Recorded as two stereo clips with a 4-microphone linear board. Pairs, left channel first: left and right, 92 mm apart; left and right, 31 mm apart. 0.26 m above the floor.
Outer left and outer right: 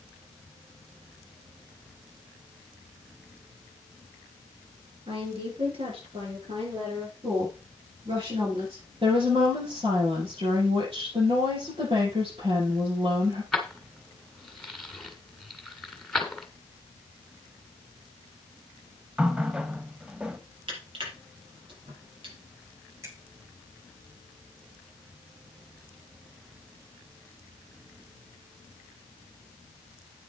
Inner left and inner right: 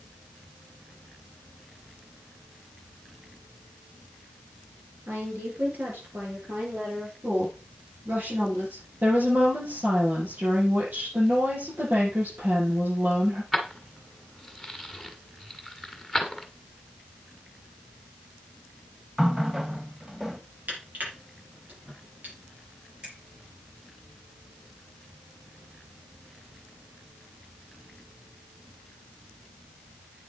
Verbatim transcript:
I am deeply touched by your kind letter. four. Russian omelette. There was a moment's silence, during which the noise of the banker's pen was alone heard.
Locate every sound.
5.1 s a woman speaking: 75° right (ahead or behind), 4 m
7.2 s a woman speaking: 75° right (ahead or behind), 5.5 m
9.0 s a woman speaking: 75° right (ahead or behind), 7 m
13.5 s keys jangling: 5° left (ahead or behind), 1.7 m
19.2 s a running tap: 10° right (ahead or behind), 0.7 m
20.7 s crushing: 70° right (ahead or behind), 5.5 m
23.0 s a finger snap: 30° right (ahead or behind), 4 m